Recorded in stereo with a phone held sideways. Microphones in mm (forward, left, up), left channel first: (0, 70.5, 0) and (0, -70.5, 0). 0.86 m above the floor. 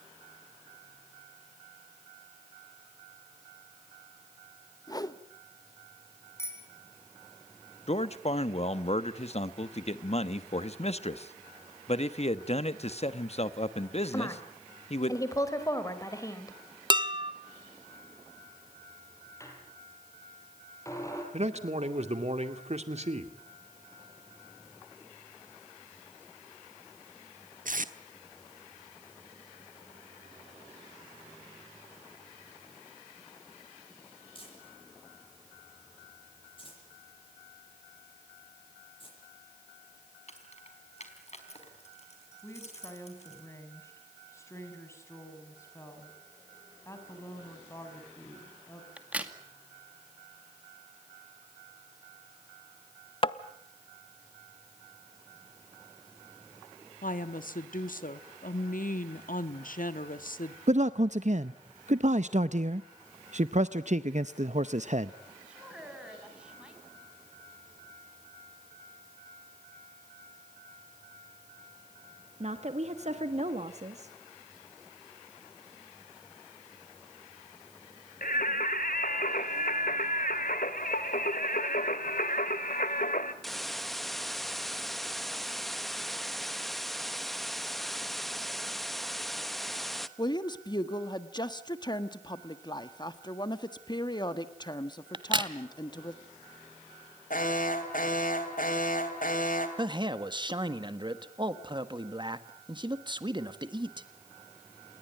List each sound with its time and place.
4.9 s a whoosh: 25° left (ahead or behind), 1.0 m
6.4 s a bicycle bell: 20° left (ahead or behind), 5 m
7.9 s a man speaking: 50° left (ahead or behind), 1.1 m
14.1 s a woman speaking: 25° left (ahead or behind), 3 m
16.9 s dishes clattering: 35° right (ahead or behind), 1.1 m
19.4 s a squeak: 20° left (ahead or behind), 4.5 m
21.3 s a man speaking: 50° right (ahead or behind), 2.5 m
27.6 s tape being pulled: 70° right (ahead or behind), 1.2 m
34.4 s crumpling: 35° left (ahead or behind), 9.5 m
40.3 s keys jangling: 50° left (ahead or behind), 4.5 m
42.4 s a woman speaking: 20° left (ahead or behind), 5.5 m
49.0 s a crack: 10° right (ahead or behind), 1.9 m
53.2 s tapping: 35° left (ahead or behind), 0.8 m
57.0 s a woman speaking: 75° left (ahead or behind), 1.3 m
60.7 s a man speaking: 55° right (ahead or behind), 0.6 m
65.5 s a woman speaking: 5° right (ahead or behind), 6 m
72.4 s a woman speaking: 50° right (ahead or behind), 1.6 m
78.2 s singing: 75° left (ahead or behind), 1.3 m
83.4 s a hiss: centre (ahead or behind), 1.1 m
90.2 s a woman speaking: 30° left (ahead or behind), 1.5 m
95.1 s a crack: 35° right (ahead or behind), 1.2 m
97.3 s an alarm: 75° left (ahead or behind), 2.5 m
99.8 s a man speaking: 35° right (ahead or behind), 1.6 m